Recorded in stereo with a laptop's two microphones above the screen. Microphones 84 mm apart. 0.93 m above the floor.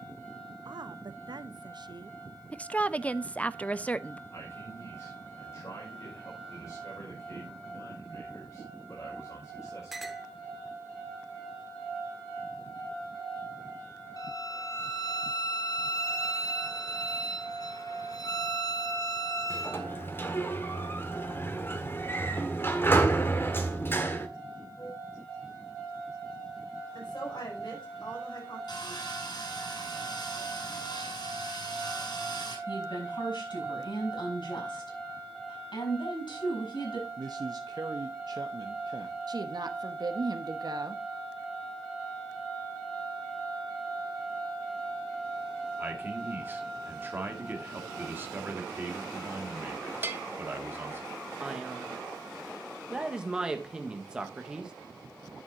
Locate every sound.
0.7 s a woman speaking: 60° right (ahead or behind), 0.7 m
2.5 s a woman speaking: 15° left (ahead or behind), 0.5 m
4.3 s a man speaking: 50° left (ahead or behind), 5 m
9.9 s a clink: 5° right (ahead or behind), 1.6 m
14.2 s a violin: 50° left (ahead or behind), 1.5 m
19.5 s a sliding door: 25° left (ahead or behind), 1.5 m
24.8 s a flute: 85° left, 3.5 m
26.9 s a woman speaking: 70° left (ahead or behind), 5 m
28.7 s sawing: 60° left (ahead or behind), 6 m
32.7 s a woman speaking: 80° left, 6 m
37.2 s a man speaking: 55° right (ahead or behind), 0.9 m
39.3 s a woman speaking: 60° right (ahead or behind), 1.3 m
45.8 s a man speaking: 25° right (ahead or behind), 1.5 m
50.0 s a bell: 25° right (ahead or behind), 0.6 m
51.4 s a man speaking: 10° right (ahead or behind), 1.2 m